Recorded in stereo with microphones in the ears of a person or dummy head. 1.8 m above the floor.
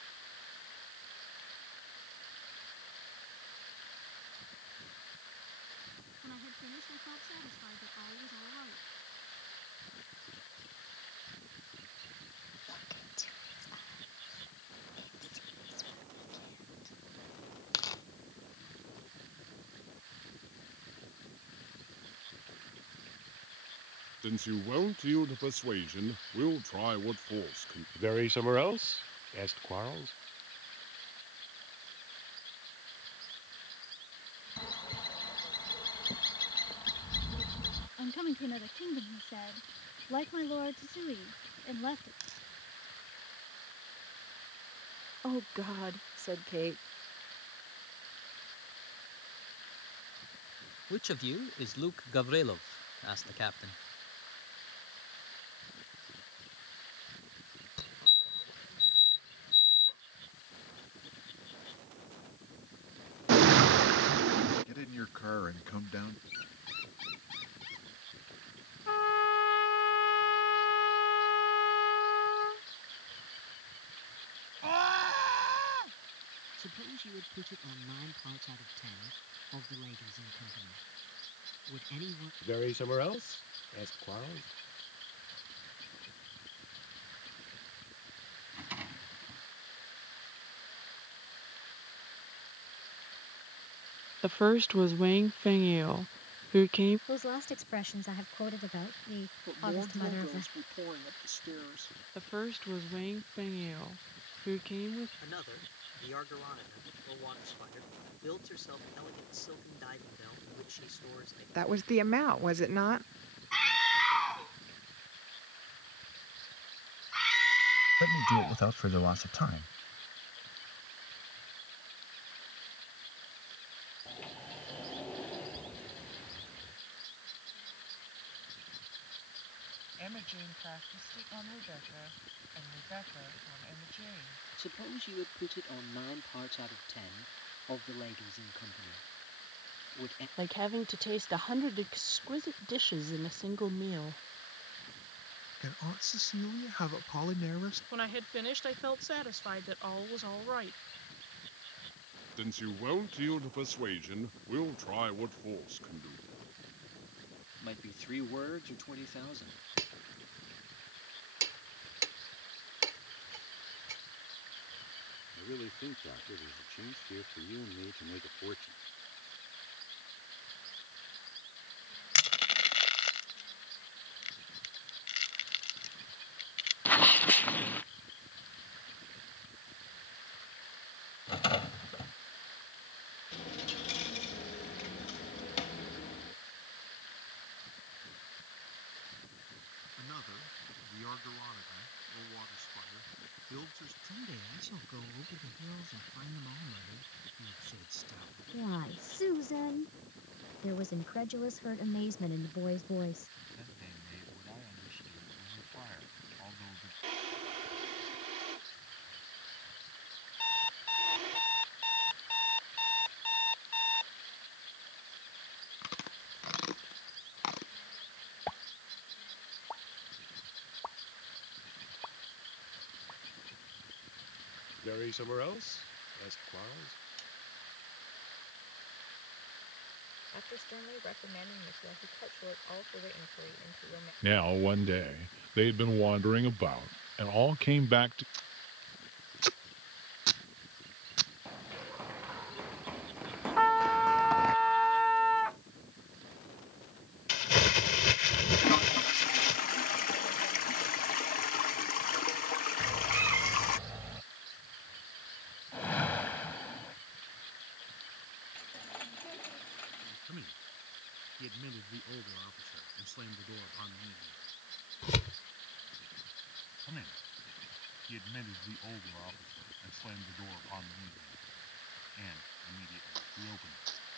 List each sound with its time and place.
6.2 s a woman speaking: 65° right (ahead or behind)
12.7 s whispering: 25° left (ahead or behind)
17.7 s tearing paper: 20° left (ahead or behind)
24.2 s a man speaking: 45° right (ahead or behind)
27.9 s a man speaking: 10° right (ahead or behind)
34.6 s a bird: 20° left (ahead or behind)
38.0 s a woman speaking: 40° left (ahead or behind)
42.2 s tearing paper: 70° right (ahead or behind)
45.2 s a woman speaking: 15° right (ahead or behind)
50.9 s a man speaking: 75° left (ahead or behind)
57.8 s a fire alarm: 90° left
63.3 s a whoosh: 65° right (ahead or behind)
64.7 s a man speaking: 75° left (ahead or behind)
66.3 s a squeak: 40° left (ahead or behind)
68.9 s a trumpet: 65° left (ahead or behind)
74.6 s a scream: 75° right (ahead or behind)
76.6 s a man speaking: 40° right (ahead or behind)
82.4 s a man speaking: 45° left (ahead or behind)
88.5 s a rattle: 10° right (ahead or behind)
94.2 s a woman speaking: 10° right (ahead or behind)
97.1 s a woman speaking: 50° left (ahead or behind)
99.5 s a woman speaking: 45° right (ahead or behind)
102.2 s a woman speaking: centre (ahead or behind)
105.2 s a man speaking: 80° left
111.5 s a woman speaking: 45° right (ahead or behind)
113.5 s a scream: centre (ahead or behind)
118.0 s a man speaking: 85° left
124.0 s a sliding door: 10° left (ahead or behind)
130.0 s a woman speaking: 10° right (ahead or behind)
134.6 s a man speaking: 35° left (ahead or behind)
140.4 s a woman speaking: 25° right (ahead or behind)
145.6 s a man speaking: 60° left (ahead or behind)
147.9 s a woman speaking: 70° right (ahead or behind)
152.4 s a man speaking: 45° right (ahead or behind)
157.6 s a man speaking: 65° left (ahead or behind)
159.8 s chopping: 20° right (ahead or behind)
165.4 s a man speaking: 55° left (ahead or behind)
172.2 s crushing: 30° left (ahead or behind)
176.8 s a sneeze: 5° left (ahead or behind)
181.3 s a rattle: 25° left (ahead or behind)
183.3 s a dropped coin: 35° left (ahead or behind)
190.0 s a man speaking: 65° right (ahead or behind)
194.0 s a man speaking: 65° right (ahead or behind)
198.5 s a woman speaking: 70° left (ahead or behind)
203.6 s a man speaking: 5° right (ahead or behind)
207.0 s a drawer: 35° right (ahead or behind)
210.4 s an alarm clock: 10° left (ahead or behind)
215.8 s chewing: 50° left (ahead or behind)
218.5 s a pop: 10° left (ahead or behind)
224.8 s a man speaking: 65° left (ahead or behind)
227.2 s tapping: 40° right (ahead or behind)
230.3 s a woman speaking: 45° left (ahead or behind)
234.2 s a man speaking: 40° right (ahead or behind)
238.3 s tape being pulled: 60° right (ahead or behind)
241.4 s running footsteps: 15° right (ahead or behind); by 244.6 s 5° left (ahead or behind)
243.6 s a trumpet: centre (ahead or behind)
247.3 s crumpling: 40° left (ahead or behind)
248.6 s a toilet flushing: 45° left (ahead or behind)
252.8 s a cat meowing: 15° right (ahead or behind)
255.7 s a whoosh: 10° left (ahead or behind)
258.6 s a dropped coin: 10° left (ahead or behind)
260.3 s a man speaking: 70° right (ahead or behind)
265.0 s tearing paper: 40° left (ahead or behind)
266.9 s a man speaking: 10° left (ahead or behind)
273.1 s footsteps: 50° right (ahead or behind)